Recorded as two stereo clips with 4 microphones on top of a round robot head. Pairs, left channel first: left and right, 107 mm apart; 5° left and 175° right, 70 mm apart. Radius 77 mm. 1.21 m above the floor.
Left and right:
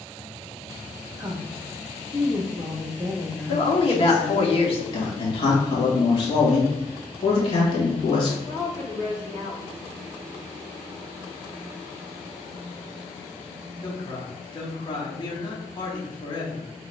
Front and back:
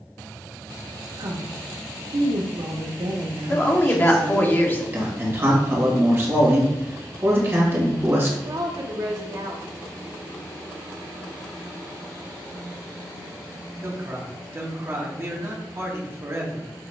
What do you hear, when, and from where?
1.2 s a woman speaking: 160° right, 0.6 m
3.5 s a woman speaking: 65° left, 1.1 m
4.9 s a man speaking: 130° left, 1.9 m
8.4 s a woman speaking: 160° left, 1.1 m
13.8 s a man speaking: 135° left, 0.9 m